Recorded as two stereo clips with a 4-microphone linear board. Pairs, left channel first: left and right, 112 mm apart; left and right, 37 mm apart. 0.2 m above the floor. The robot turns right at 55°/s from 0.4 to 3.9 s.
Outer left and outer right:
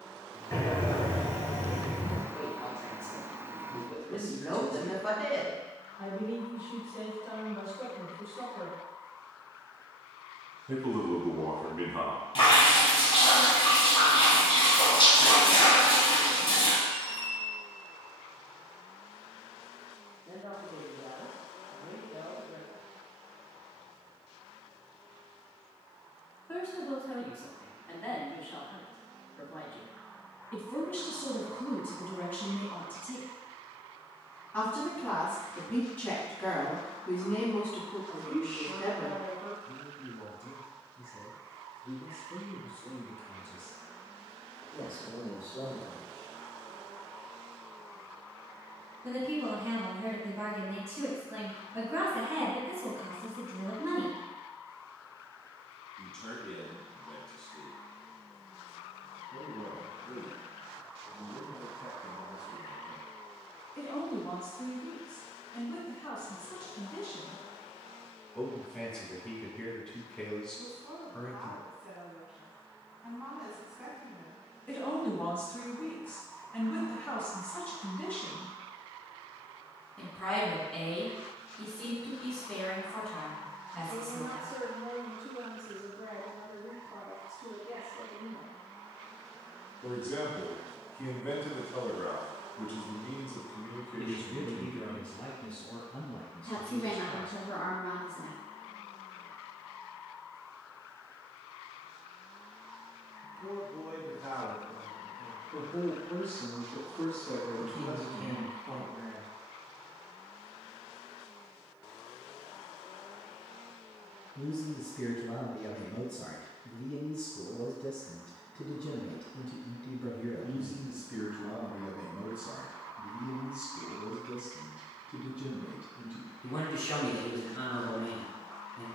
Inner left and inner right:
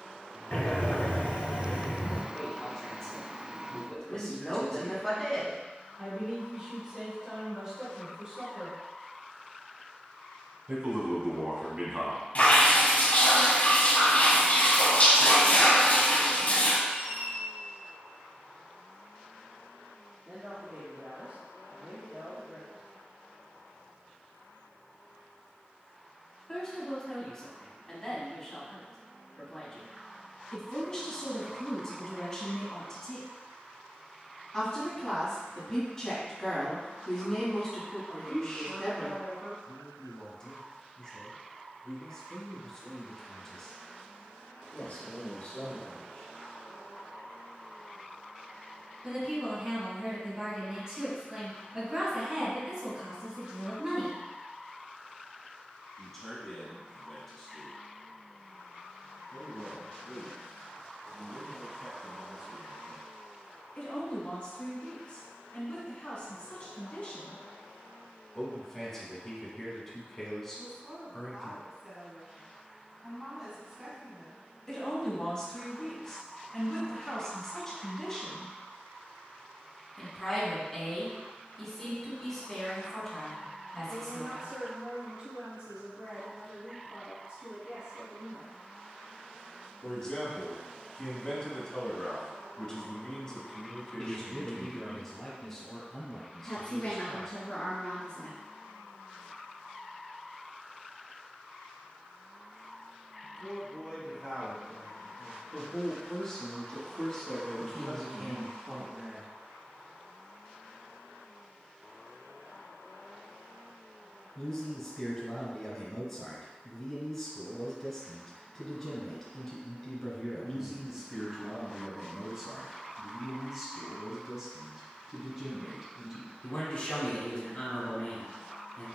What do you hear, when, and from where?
0.5 s breathing: 30° left, 0.6 m; by 2.2 s 125° left, 0.6 m
2.3 s a man speaking: 5° right (ahead or behind), 1.3 m; by 5.1 s 20° left (ahead or behind), 1.3 m
4.1 s a woman speaking: centre (ahead or behind), 1.5 m
6.0 s a woman speaking: 25° right (ahead or behind), 2.0 m
10.7 s a man speaking: 35° right (ahead or behind), 1.3 m
12.3 s dripping: 55° left (ahead or behind), 1.2 m
16.9 s a squeak: 50° right (ahead or behind), 0.8 m
20.2 s a woman speaking: 45° right (ahead or behind), 1.6 m
26.5 s a woman speaking: 20° left (ahead or behind), 1.0 m
30.5 s a woman speaking: 15° left (ahead or behind), 1.2 m
34.5 s a woman speaking: 20° left (ahead or behind), 1.7 m
38.1 s a woman speaking: 20° left (ahead or behind), 1.0 m
39.6 s a man speaking: 20° left (ahead or behind), 1.0 m
44.7 s a man speaking: 50° left (ahead or behind), 1.6 m
49.0 s a woman speaking: 25° right (ahead or behind), 1.9 m
56.0 s a man speaking: 10° left (ahead or behind), 1.4 m
59.3 s a man speaking: 10° right (ahead or behind), 1.8 m
63.8 s a woman speaking: 40° left (ahead or behind), 1.5 m
68.3 s a man speaking: 10° left (ahead or behind), 1.3 m
70.6 s a woman speaking: 5° right (ahead or behind), 1.4 m
74.7 s a woman speaking: 15° left (ahead or behind), 1.3 m
80.0 s a woman speaking: 10° left (ahead or behind), 1.9 m
83.8 s a woman speaking: 40° right (ahead or behind), 1.5 m
89.8 s a man speaking: 20° left (ahead or behind), 1.1 m
94.0 s a man speaking: 15° left (ahead or behind), 1.3 m
96.4 s a woman speaking: 40° left (ahead or behind), 1.8 m
103.2 s a man speaking: 25° right (ahead or behind), 1.4 m
105.5 s a man speaking: 20° left (ahead or behind), 1.3 m
107.6 s a woman speaking: 5° right (ahead or behind), 1.1 m
114.3 s a man speaking: 10° left (ahead or behind), 1.1 m
120.4 s a man speaking: 15° right (ahead or behind), 1.3 m
126.4 s a man speaking: 35° left (ahead or behind), 1.1 m